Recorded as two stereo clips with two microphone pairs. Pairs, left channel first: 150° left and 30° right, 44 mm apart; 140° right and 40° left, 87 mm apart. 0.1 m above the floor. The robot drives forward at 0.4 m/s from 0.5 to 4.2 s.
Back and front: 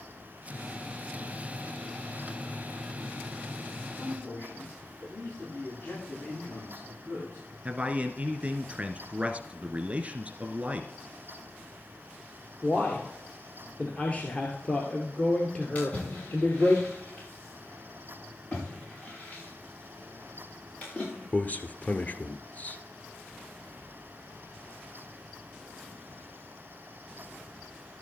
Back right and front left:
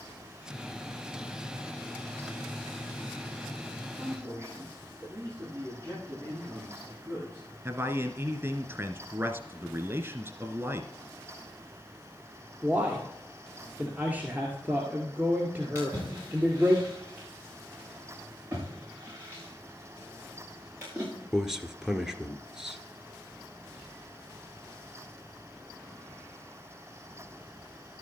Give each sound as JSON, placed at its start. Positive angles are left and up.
{"t": 3.9, "sound": "a man speaking", "azimuth_deg": 90, "distance_m": 9.0}
{"t": 7.7, "sound": "a man speaking", "azimuth_deg": 0, "distance_m": 1.3}
{"t": 12.6, "sound": "a man speaking", "azimuth_deg": 105, "distance_m": 1.7}
{"t": 15.8, "sound": "a splash", "azimuth_deg": 100, "distance_m": 8.0}
{"t": 21.3, "sound": "a man speaking", "azimuth_deg": 120, "distance_m": 1.5}